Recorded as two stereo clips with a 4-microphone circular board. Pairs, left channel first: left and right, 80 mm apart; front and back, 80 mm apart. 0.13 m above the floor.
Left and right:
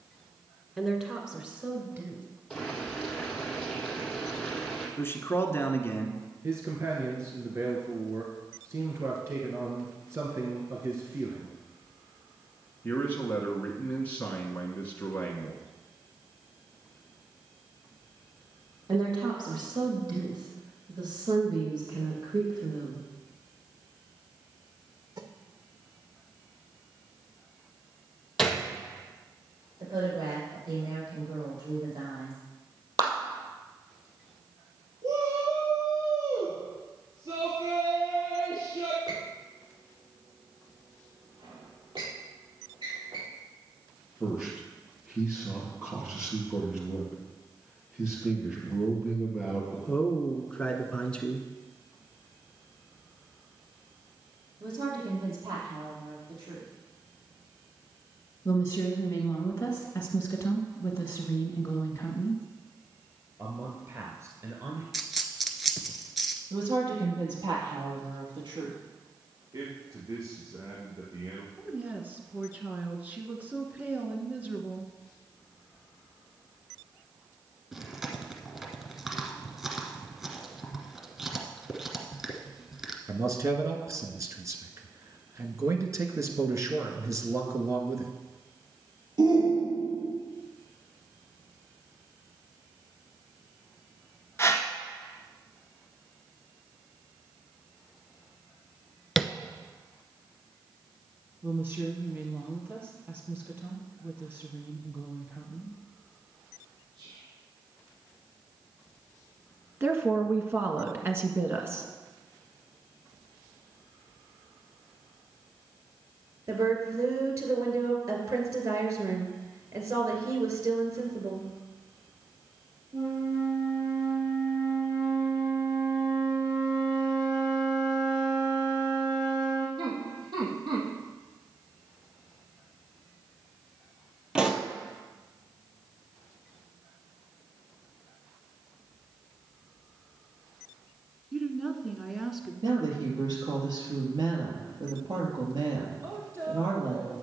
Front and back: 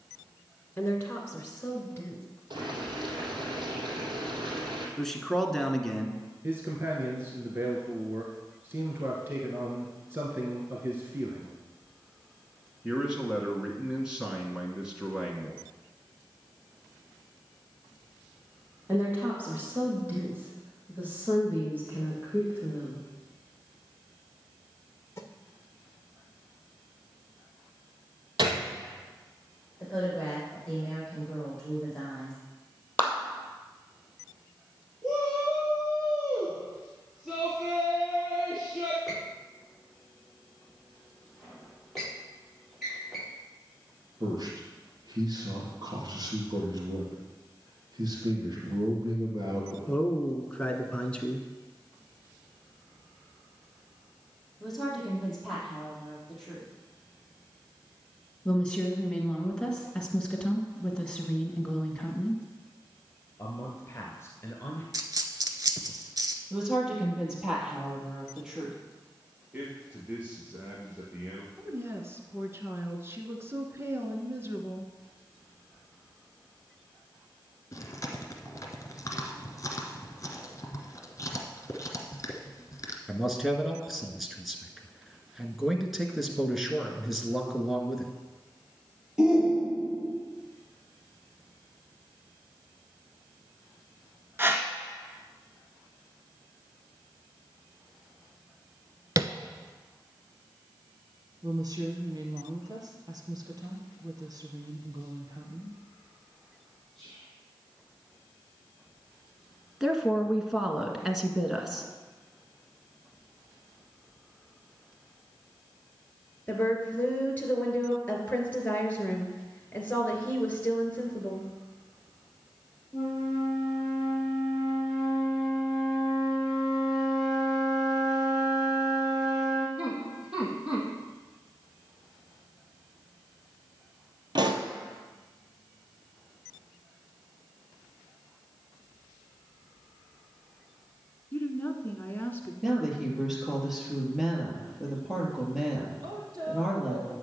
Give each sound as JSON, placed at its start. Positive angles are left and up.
{"t": 0.8, "sound": "a woman speaking", "azimuth_deg": -5, "distance_m": 1.7}
{"t": 2.5, "sound": "boiling", "azimuth_deg": 180, "distance_m": 3.5}
{"t": 5.0, "sound": "a man speaking", "azimuth_deg": 80, "distance_m": 1.2}
{"t": 6.4, "sound": "a man speaking", "azimuth_deg": -130, "distance_m": 1.7}
{"t": 12.8, "sound": "a man speaking", "azimuth_deg": 115, "distance_m": 1.3}
{"t": 18.9, "sound": "a woman speaking", "azimuth_deg": -115, "distance_m": 4.5}
{"t": 25.2, "sound": "footsteps", "azimuth_deg": -55, "distance_m": 1.6}
{"t": 28.4, "sound": "a gunshot", "azimuth_deg": 175, "distance_m": 2.0}
{"t": 29.8, "sound": "a woman speaking", "azimuth_deg": -80, "distance_m": 5.0}
{"t": 33.0, "sound": "a clap", "azimuth_deg": -65, "distance_m": 2.5}
{"t": 35.0, "sound": "a shout", "azimuth_deg": -95, "distance_m": 3.5}
{"t": 39.1, "sound": "a squeak", "azimuth_deg": -85, "distance_m": 5.5}
{"t": 44.2, "sound": "a man speaking", "azimuth_deg": -170, "distance_m": 3.0}
{"t": 49.9, "sound": "a man speaking", "azimuth_deg": 40, "distance_m": 1.2}
{"t": 54.6, "sound": "a woman speaking", "azimuth_deg": -90, "distance_m": 4.5}
{"t": 58.5, "sound": "a woman speaking", "azimuth_deg": 65, "distance_m": 1.7}
{"t": 63.4, "sound": "a man speaking", "azimuth_deg": -50, "distance_m": 1.7}
{"t": 64.9, "sound": "a dropped coin", "azimuth_deg": 180, "distance_m": 0.9}
{"t": 66.5, "sound": "a woman speaking", "azimuth_deg": -100, "distance_m": 3.5}
{"t": 69.5, "sound": "a man speaking", "azimuth_deg": -115, "distance_m": 3.0}
{"t": 71.6, "sound": "a woman speaking", "azimuth_deg": -145, "distance_m": 1.6}
{"t": 77.7, "sound": "chewing", "azimuth_deg": -10, "distance_m": 1.6}
{"t": 83.1, "sound": "a man speaking", "azimuth_deg": -90, "distance_m": 1.4}
{"t": 89.2, "sound": "a shout", "azimuth_deg": -100, "distance_m": 2.5}
{"t": 94.4, "sound": "a whoosh", "azimuth_deg": 135, "distance_m": 1.4}
{"t": 99.2, "sound": "tapping", "azimuth_deg": 180, "distance_m": 0.8}
{"t": 101.4, "sound": "a woman speaking", "azimuth_deg": -150, "distance_m": 2.5}
{"t": 106.9, "sound": "whispering", "azimuth_deg": -85, "distance_m": 5.0}
{"t": 109.8, "sound": "a woman speaking", "azimuth_deg": -95, "distance_m": 1.3}
{"t": 116.5, "sound": "a woman speaking", "azimuth_deg": -65, "distance_m": 2.5}
{"t": 122.9, "sound": "a flute", "azimuth_deg": -100, "distance_m": 3.0}
{"t": 129.8, "sound": "laughter", "azimuth_deg": -105, "distance_m": 4.0}
{"t": 134.3, "sound": "a pop", "azimuth_deg": -165, "distance_m": 1.2}
{"t": 141.3, "sound": "a woman speaking", "azimuth_deg": -10, "distance_m": 1.1}
{"t": 142.6, "sound": "a woman speaking", "azimuth_deg": -95, "distance_m": 3.0}
{"t": 146.0, "sound": "a woman speaking", "azimuth_deg": -145, "distance_m": 3.5}